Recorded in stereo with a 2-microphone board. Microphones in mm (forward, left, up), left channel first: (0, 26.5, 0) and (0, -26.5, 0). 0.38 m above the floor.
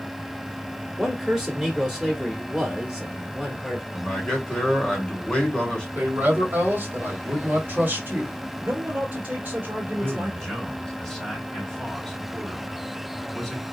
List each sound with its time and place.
1.0 s a man speaking: 5° right (ahead or behind), 0.9 m
3.9 s a man speaking: 15° left (ahead or behind), 1.7 m
6.0 s a man speaking: 40° right (ahead or behind), 1.6 m
8.6 s a man speaking: 30° right (ahead or behind), 1.2 m
10.0 s a man speaking: 10° left (ahead or behind), 3 m